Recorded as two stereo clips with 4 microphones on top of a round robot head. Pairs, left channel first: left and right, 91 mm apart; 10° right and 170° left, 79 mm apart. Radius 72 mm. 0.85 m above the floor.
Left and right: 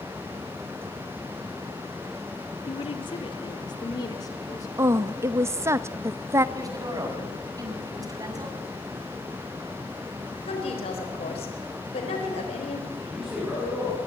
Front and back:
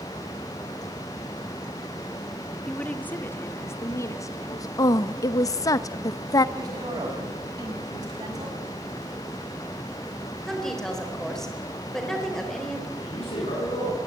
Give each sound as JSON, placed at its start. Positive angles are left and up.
{"t": 2.7, "sound": "a woman speaking", "azimuth_deg": 65, "distance_m": 2.0}
{"t": 4.8, "sound": "a woman speaking", "azimuth_deg": -40, "distance_m": 1.0}
{"t": 6.5, "sound": "a woman speaking", "azimuth_deg": -140, "distance_m": 6.5}
{"t": 10.5, "sound": "a woman speaking", "azimuth_deg": 75, "distance_m": 4.0}
{"t": 13.0, "sound": "a man speaking", "azimuth_deg": -5, "distance_m": 9.0}